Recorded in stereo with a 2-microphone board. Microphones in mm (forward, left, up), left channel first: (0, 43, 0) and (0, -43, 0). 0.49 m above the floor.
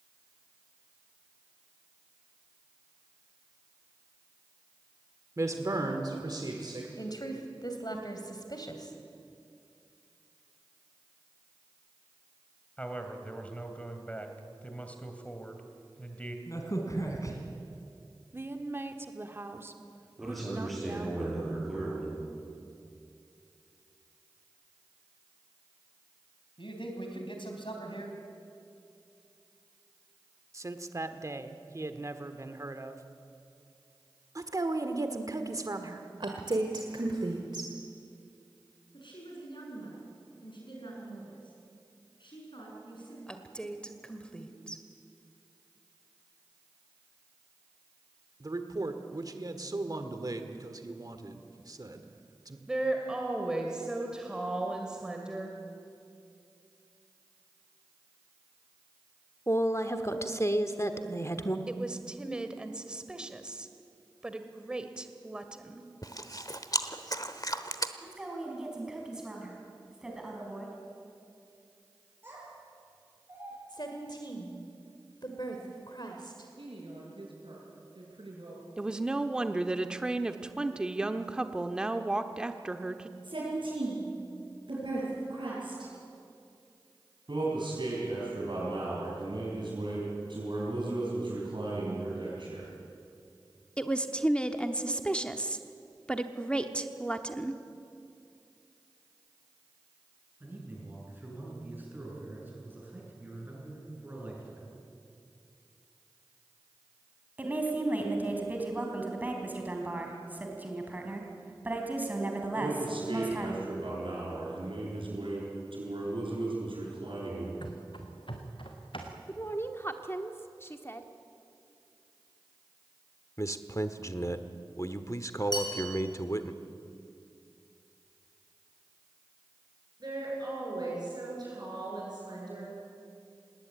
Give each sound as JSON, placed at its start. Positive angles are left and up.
{"t": 5.4, "sound": "a woman speaking", "side_deg": -35, "distance_m": 1.6}
{"t": 7.0, "sound": "a woman speaking", "side_deg": 50, "distance_m": 2.5}
{"t": 12.8, "sound": "a man speaking", "side_deg": 15, "distance_m": 2.5}
{"t": 16.5, "sound": "a crack", "side_deg": 40, "distance_m": 2.5}
{"t": 18.3, "sound": "a woman speaking", "side_deg": -25, "distance_m": 1.5}
{"t": 20.2, "sound": "a man speaking", "side_deg": 0, "distance_m": 10.0}
{"t": 26.6, "sound": "a man speaking", "side_deg": 75, "distance_m": 3.5}
{"t": 30.5, "sound": "a man speaking", "side_deg": -35, "distance_m": 1.2}
{"t": 34.4, "sound": "a woman speaking", "side_deg": -40, "distance_m": 1.7}
{"t": 36.2, "sound": "a woman speaking", "side_deg": -60, "distance_m": 1.6}
{"t": 38.9, "sound": "a woman speaking", "side_deg": 65, "distance_m": 7.0}
{"t": 43.3, "sound": "a woman speaking", "side_deg": 10, "distance_m": 1.8}
{"t": 48.4, "sound": "a man speaking", "side_deg": -45, "distance_m": 1.6}
{"t": 52.7, "sound": "a woman speaking", "side_deg": -10, "distance_m": 2.0}
{"t": 59.5, "sound": "a woman speaking", "side_deg": 35, "distance_m": 1.2}
{"t": 61.7, "sound": "a woman speaking", "side_deg": -10, "distance_m": 1.6}
{"t": 66.0, "sound": "chewing", "side_deg": 45, "distance_m": 1.0}
{"t": 68.0, "sound": "a woman speaking", "side_deg": -5, "distance_m": 5.0}
{"t": 72.2, "sound": "a child speaking", "side_deg": -30, "distance_m": 7.5}
{"t": 73.7, "sound": "a woman speaking", "side_deg": 55, "distance_m": 2.0}
{"t": 76.6, "sound": "a woman speaking", "side_deg": -75, "distance_m": 7.0}
{"t": 78.8, "sound": "a woman speaking", "side_deg": -10, "distance_m": 1.0}
{"t": 83.2, "sound": "a woman speaking", "side_deg": -65, "distance_m": 7.0}
{"t": 87.3, "sound": "a man speaking", "side_deg": -60, "distance_m": 5.0}
{"t": 93.8, "sound": "a woman speaking", "side_deg": 10, "distance_m": 0.9}
{"t": 100.4, "sound": "a man speaking", "side_deg": -20, "distance_m": 6.5}
{"t": 107.4, "sound": "a woman speaking", "side_deg": -20, "distance_m": 3.5}
{"t": 112.6, "sound": "a man speaking", "side_deg": -75, "distance_m": 7.5}
{"t": 117.6, "sound": "running footsteps", "side_deg": 65, "distance_m": 2.0}
{"t": 119.3, "sound": "a woman speaking", "side_deg": 30, "distance_m": 1.2}
{"t": 123.4, "sound": "a man speaking", "side_deg": 35, "distance_m": 1.0}
{"t": 125.5, "sound": "a bell", "side_deg": 55, "distance_m": 6.5}
{"t": 130.0, "sound": "a woman speaking", "side_deg": -55, "distance_m": 9.0}